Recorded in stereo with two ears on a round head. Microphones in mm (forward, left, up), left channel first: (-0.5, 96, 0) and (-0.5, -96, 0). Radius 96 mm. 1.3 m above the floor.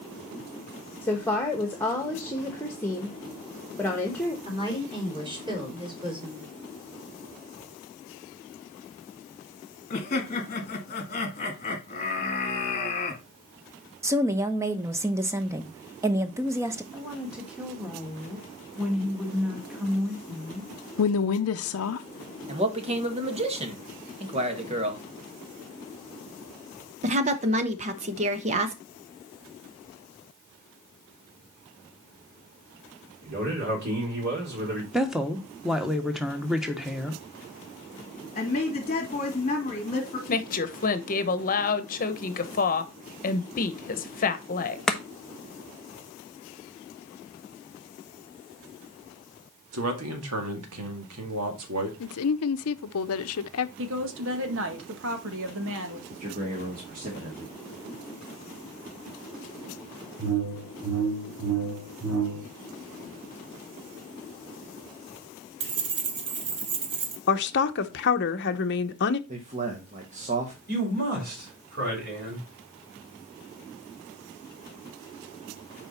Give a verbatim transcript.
So far it was all as she had foreseen, but on entering, a mighty anguish filled his bosom. Soon the young maiden was seen descending, and the enthusiastic I wanted to kill Raoul when he would not come with me. When the wind is soft? And what became of the magician? Inquired the girl. But how about the money, Patsy dear? He asked. You noted how keen he was with every... Ethel lightly returned Richard Hare. And made the dead boy's memory live for... Major Flint gave a loud, choking guffaw and beat his fat leg. So at the interment came King Lot's wife. It's inconceivable that it should ever... He goes to bed at night, the property of the man with... Mister Gray rose precipitately. Our stock of powder had remained un... They fled like soft... You must, cried Anne.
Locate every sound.
1.0 s a woman speaking: 10° left (ahead or behind), 1.2 m
4.5 s a woman speaking: 25° right (ahead or behind), 4 m
9.9 s laughter: 35° left (ahead or behind), 2.5 m
14.0 s a woman speaking: 15° right (ahead or behind), 0.9 m
16.9 s a woman speaking: 5° right (ahead or behind), 1.5 m
21.0 s a woman speaking: 75° left (ahead or behind), 0.6 m
22.5 s a man speaking: 30° right (ahead or behind), 1.7 m
27.0 s a woman speaking: 35° right (ahead or behind), 1.1 m
33.2 s a man speaking: 50° right (ahead or behind), 4 m
34.9 s a woman speaking: centre (ahead or behind), 1.2 m
38.4 s a woman speaking: 30° left (ahead or behind), 2.5 m
40.3 s a woman speaking: 40° left (ahead or behind), 0.9 m
44.9 s chopping: centre (ahead or behind), 1.1 m
49.7 s a man speaking: 80° right, 2.0 m
52.0 s a woman speaking: 75° left (ahead or behind), 0.6 m
53.8 s a woman speaking: 65° right (ahead or behind), 1.6 m
56.1 s a man speaking: 40° right (ahead or behind), 2.5 m
60.2 s a whoosh: 75° right (ahead or behind), 3.5 m
65.6 s keys jangling: 60° right (ahead or behind), 1.5 m
67.3 s a woman speaking: 55° left (ahead or behind), 0.8 m
69.3 s a man speaking: 35° right (ahead or behind), 1.4 m
70.7 s a man speaking: 50° right (ahead or behind), 5.5 m